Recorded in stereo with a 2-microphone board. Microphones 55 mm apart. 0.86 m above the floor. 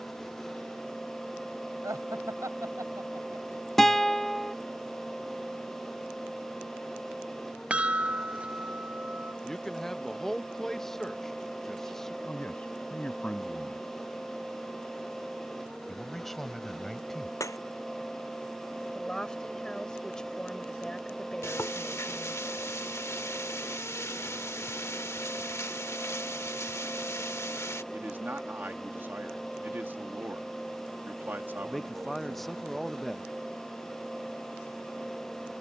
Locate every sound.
1.8 s laughter: 80° right
3.8 s a guitar: 5° left (ahead or behind)
7.7 s a chime: 25° right (ahead or behind)
9.4 s a man speaking: 5° left (ahead or behind)
12.2 s a man speaking: 25° left (ahead or behind)
15.9 s a man speaking: 5° left (ahead or behind)
17.4 s breaking glass: 85° left
18.9 s a woman speaking: 15° left (ahead or behind)
21.4 s frying: 65° left (ahead or behind)
27.9 s a man speaking: 40° right (ahead or behind)
31.6 s a man speaking: 5° left (ahead or behind)